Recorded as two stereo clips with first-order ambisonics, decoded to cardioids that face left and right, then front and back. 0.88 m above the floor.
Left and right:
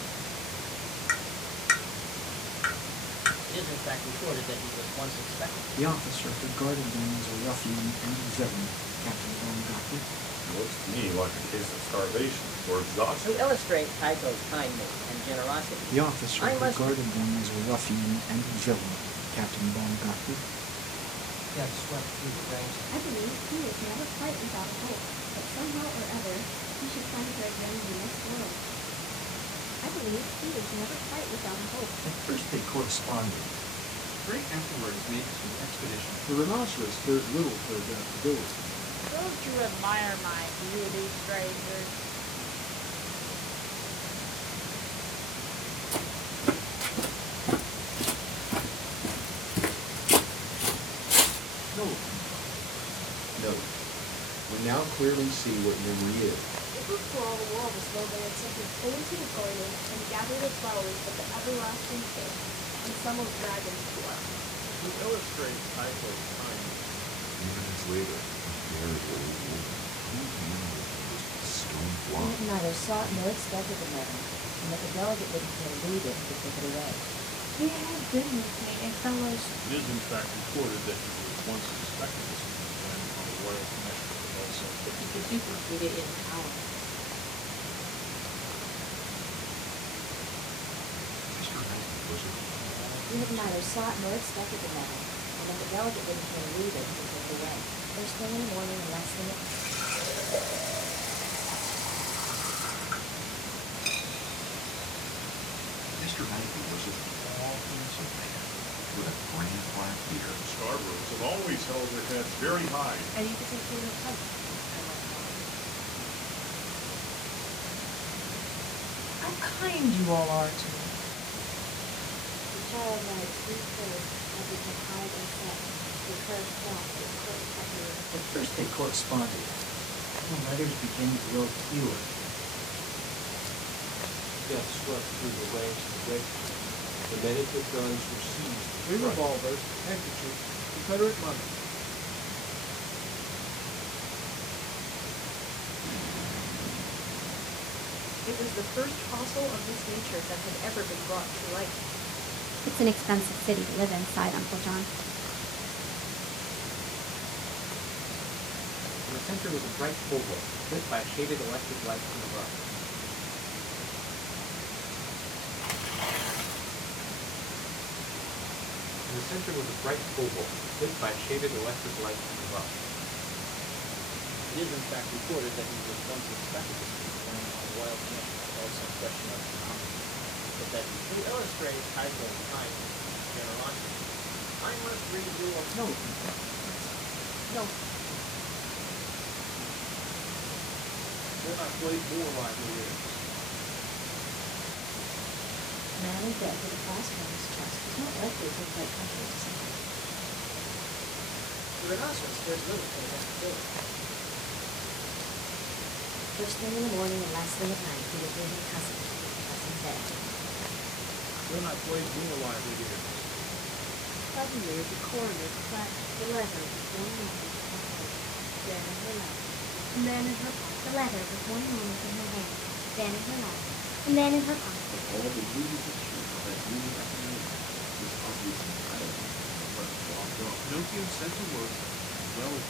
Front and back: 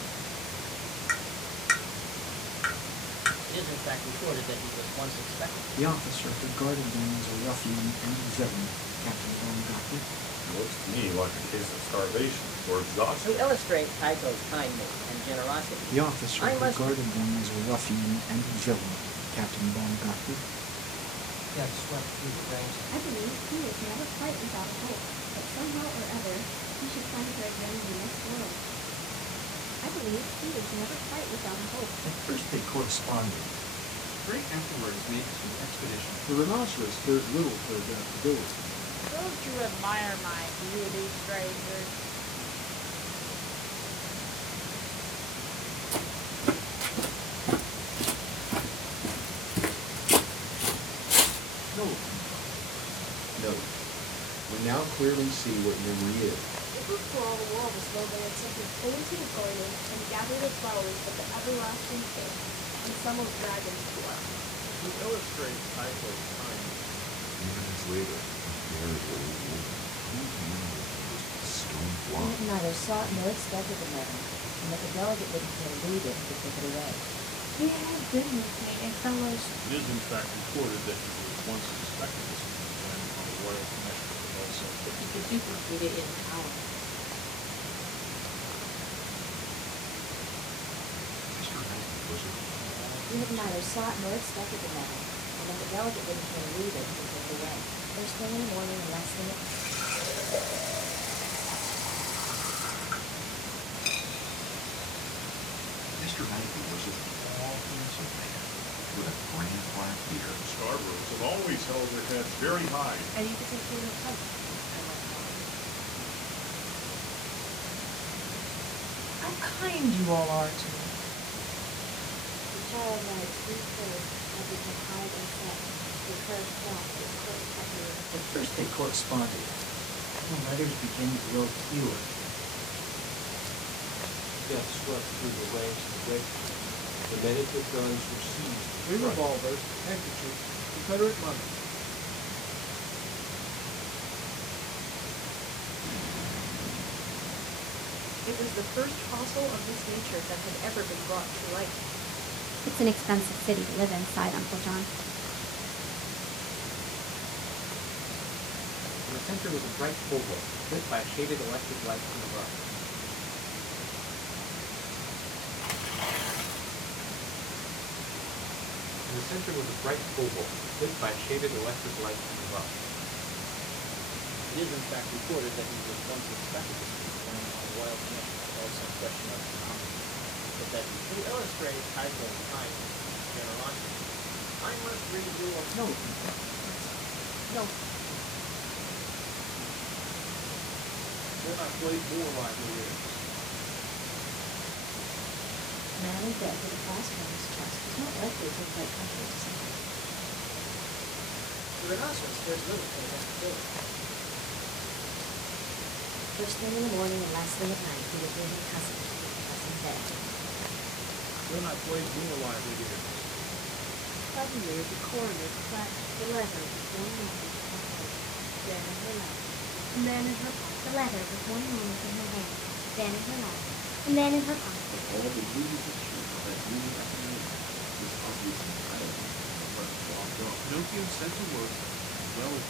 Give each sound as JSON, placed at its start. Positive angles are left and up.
{"t": 1.1, "sound": "tapping", "azimuth_deg": 65, "distance_m": 1.1}
{"t": 3.5, "sound": "a man speaking", "azimuth_deg": 175, "distance_m": 1.1}
{"t": 5.8, "sound": "a man speaking", "azimuth_deg": 25, "distance_m": 0.7}
{"t": 10.5, "sound": "a man speaking", "azimuth_deg": -10, "distance_m": 1.3}
{"t": 13.2, "sound": "a man speaking", "azimuth_deg": -140, "distance_m": 0.9}
{"t": 15.9, "sound": "a man speaking", "azimuth_deg": -130, "distance_m": 0.6}
{"t": 21.5, "sound": "a man speaking", "azimuth_deg": 15, "distance_m": 2.0}
{"t": 22.9, "sound": "a woman speaking", "azimuth_deg": -140, "distance_m": 1.2}
{"t": 29.8, "sound": "a woman speaking", "azimuth_deg": 140, "distance_m": 0.6}
{"t": 32.0, "sound": "a man speaking", "azimuth_deg": -165, "distance_m": 1.8}
{"t": 34.3, "sound": "a man speaking", "azimuth_deg": 5, "distance_m": 2.0}
{"t": 36.3, "sound": "a man speaking", "azimuth_deg": 15, "distance_m": 0.7}
{"t": 39.1, "sound": "a woman speaking", "azimuth_deg": -100, "distance_m": 0.6}
{"t": 45.9, "sound": "footsteps", "azimuth_deg": -160, "distance_m": 1.8}
{"t": 51.7, "sound": "a man speaking", "azimuth_deg": 20, "distance_m": 1.7}
{"t": 53.4, "sound": "a man speaking", "azimuth_deg": -130, "distance_m": 1.3}
{"t": 56.7, "sound": "a woman speaking", "azimuth_deg": -170, "distance_m": 1.3}
{"t": 58.8, "sound": "a woman speaking", "azimuth_deg": 20, "distance_m": 1.4}
{"t": 64.8, "sound": "a man speaking", "azimuth_deg": -95, "distance_m": 0.5}
{"t": 67.2, "sound": "a man speaking", "azimuth_deg": -90, "distance_m": 0.9}
{"t": 72.2, "sound": "a woman speaking", "azimuth_deg": 25, "distance_m": 0.6}
{"t": 77.6, "sound": "a woman speaking", "azimuth_deg": 5, "distance_m": 1.0}
{"t": 79.6, "sound": "a man speaking", "azimuth_deg": -165, "distance_m": 1.0}
{"t": 85.0, "sound": "a woman speaking", "azimuth_deg": 30, "distance_m": 1.3}
{"t": 91.3, "sound": "a man speaking", "azimuth_deg": -125, "distance_m": 1.8}
{"t": 93.1, "sound": "a woman speaking", "azimuth_deg": -120, "distance_m": 1.0}
{"t": 98.0, "sound": "a woman speaking", "azimuth_deg": -10, "distance_m": 0.8}
{"t": 99.5, "sound": "a running tap", "azimuth_deg": 40, "distance_m": 1.2}
{"t": 103.8, "sound": "a dropped coin", "azimuth_deg": 10, "distance_m": 1.3}
{"t": 106.0, "sound": "a man speaking", "azimuth_deg": 55, "distance_m": 1.4}
{"t": 110.4, "sound": "a man speaking", "azimuth_deg": 5, "distance_m": 1.4}
{"t": 113.2, "sound": "a woman speaking", "azimuth_deg": 170, "distance_m": 0.8}
{"t": 119.2, "sound": "a woman speaking", "azimuth_deg": 110, "distance_m": 0.9}
{"t": 122.5, "sound": "a woman speaking", "azimuth_deg": 180, "distance_m": 1.1}
{"t": 128.1, "sound": "a man speaking", "azimuth_deg": -165, "distance_m": 1.5}
{"t": 134.5, "sound": "a man speaking", "azimuth_deg": -20, "distance_m": 1.1}
{"t": 138.9, "sound": "a man speaking", "azimuth_deg": -145, "distance_m": 0.7}
{"t": 145.8, "sound": "an explosion", "azimuth_deg": 15, "distance_m": 2.0}
{"t": 148.3, "sound": "a woman speaking", "azimuth_deg": 160, "distance_m": 0.8}
{"t": 152.7, "sound": "a woman speaking", "azimuth_deg": -125, "distance_m": 0.5}
{"t": 159.1, "sound": "a man speaking", "azimuth_deg": 0, "distance_m": 0.7}
{"t": 165.6, "sound": "tearing paper", "azimuth_deg": 45, "distance_m": 1.8}
{"t": 169.1, "sound": "a man speaking", "azimuth_deg": 175, "distance_m": 1.0}
{"t": 174.5, "sound": "a man speaking", "azimuth_deg": -145, "distance_m": 1.5}
{"t": 181.1, "sound": "a man speaking", "azimuth_deg": -135, "distance_m": 1.4}
{"t": 185.7, "sound": "a man speaking", "azimuth_deg": 20, "distance_m": 0.6}
{"t": 191.4, "sound": "a man speaking", "azimuth_deg": -150, "distance_m": 1.3}
{"t": 195.9, "sound": "a woman speaking", "azimuth_deg": -160, "distance_m": 1.0}
{"t": 201.8, "sound": "a man speaking", "azimuth_deg": 10, "distance_m": 1.6}
{"t": 206.4, "sound": "a woman speaking", "azimuth_deg": 180, "distance_m": 1.0}
{"t": 211.5, "sound": "a man speaking", "azimuth_deg": 175, "distance_m": 0.6}
{"t": 214.3, "sound": "a woman speaking", "azimuth_deg": 140, "distance_m": 0.7}
{"t": 216.2, "sound": "a woman speaking", "azimuth_deg": -170, "distance_m": 1.3}
{"t": 220.8, "sound": "a woman speaking", "azimuth_deg": 45, "distance_m": 0.8}
{"t": 224.9, "sound": "a man speaking", "azimuth_deg": 175, "distance_m": 1.6}
{"t": 230.6, "sound": "a man speaking", "azimuth_deg": 170, "distance_m": 0.6}